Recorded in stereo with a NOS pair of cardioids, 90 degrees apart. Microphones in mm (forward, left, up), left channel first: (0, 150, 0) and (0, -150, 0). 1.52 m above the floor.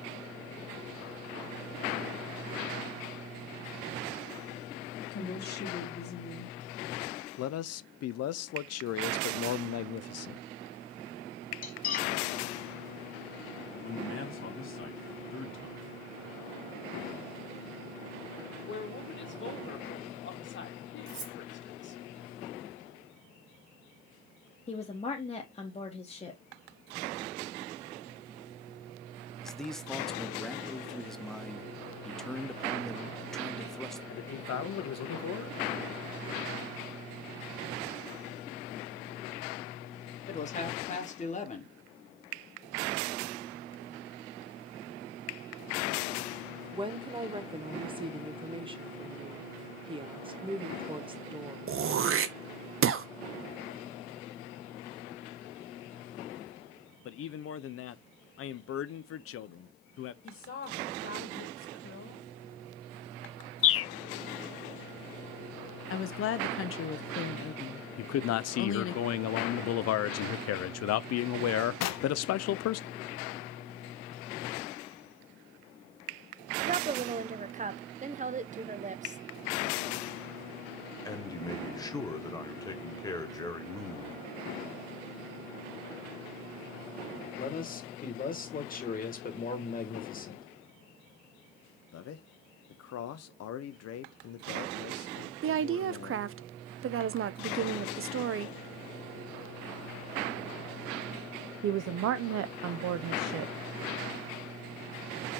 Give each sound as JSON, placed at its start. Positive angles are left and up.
{"t": 5.1, "sound": "a woman speaking", "azimuth_deg": 35, "distance_m": 1.9}
{"t": 7.4, "sound": "a man speaking", "azimuth_deg": 60, "distance_m": 0.6}
{"t": 11.6, "sound": "cutlery clinking", "azimuth_deg": 30, "distance_m": 2.0}
{"t": 13.7, "sound": "a man speaking", "azimuth_deg": 45, "distance_m": 2.5}
{"t": 18.6, "sound": "a woman speaking", "azimuth_deg": 40, "distance_m": 2.0}
{"t": 21.1, "sound": "cutlery clinking", "azimuth_deg": -70, "distance_m": 2.0}
{"t": 24.7, "sound": "a woman speaking", "azimuth_deg": 20, "distance_m": 1.1}
{"t": 29.4, "sound": "a man speaking", "azimuth_deg": 0, "distance_m": 0.8}
{"t": 34.1, "sound": "a man speaking", "azimuth_deg": 65, "distance_m": 1.3}
{"t": 40.3, "sound": "a man speaking", "azimuth_deg": 25, "distance_m": 1.3}
{"t": 46.7, "sound": "a woman speaking", "azimuth_deg": -15, "distance_m": 1.2}
{"t": 51.7, "sound": "throat clearing", "azimuth_deg": -45, "distance_m": 0.7}
{"t": 57.0, "sound": "a man speaking", "azimuth_deg": 55, "distance_m": 0.6}
{"t": 60.2, "sound": "a woman speaking", "azimuth_deg": 50, "distance_m": 2.0}
{"t": 63.6, "sound": "a bird", "azimuth_deg": 50, "distance_m": 0.6}
{"t": 65.9, "sound": "a woman speaking", "azimuth_deg": 45, "distance_m": 0.7}
{"t": 68.0, "sound": "a man speaking", "azimuth_deg": 60, "distance_m": 0.5}
{"t": 71.8, "sound": "knocking", "azimuth_deg": 65, "distance_m": 0.6}
{"t": 76.6, "sound": "a woman speaking", "azimuth_deg": -25, "distance_m": 0.7}
{"t": 81.0, "sound": "a man speaking", "azimuth_deg": 15, "distance_m": 1.4}
{"t": 87.4, "sound": "a man speaking", "azimuth_deg": 30, "distance_m": 1.6}
{"t": 91.9, "sound": "a man speaking", "azimuth_deg": 60, "distance_m": 0.8}
{"t": 95.4, "sound": "a woman speaking", "azimuth_deg": -45, "distance_m": 0.5}
{"t": 101.6, "sound": "a woman speaking", "azimuth_deg": -65, "distance_m": 0.5}